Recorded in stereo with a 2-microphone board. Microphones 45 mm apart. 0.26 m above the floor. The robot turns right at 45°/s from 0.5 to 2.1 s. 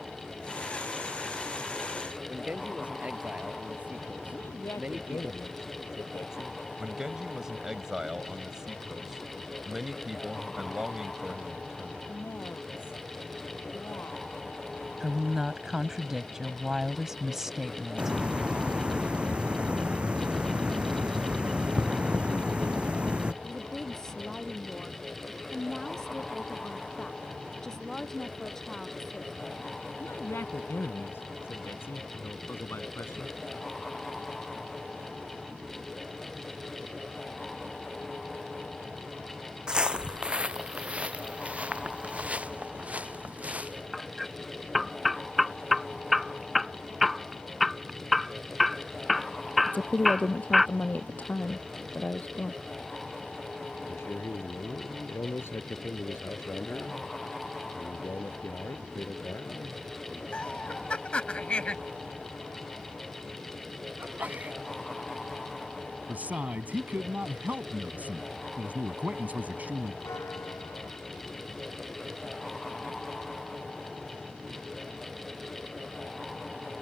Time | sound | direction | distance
2.3 | a man speaking | 25° right (ahead or behind) | ?
4.3 | a man speaking | 70° left (ahead or behind) | ?
6.8 | a man speaking | 15° right (ahead or behind) | ?
12.1 | a woman speaking | 50° left (ahead or behind) | ?
15.0 | a woman speaking | 10° right (ahead or behind) | ?
18.0 | a hiss | 25° right (ahead or behind) | ?
23.4 | a woman speaking | 10° left (ahead or behind) | ?
30.0 | a man speaking | 60° left (ahead or behind) | ?
39.7 | footsteps | 20° right (ahead or behind) | ?
43.9 | hammering | centre (ahead or behind) | ?
49.7 | a woman speaking | 35° left (ahead or behind) | ?
53.8 | a man speaking | 60° left (ahead or behind) | ?
60.3 | laughter | 25° left (ahead or behind) | ?
64.0 | a sneeze | 35° right (ahead or behind) | ?
66.1 | a man speaking | 40° right (ahead or behind) | ?
70.0 | a bell | 80° left | ?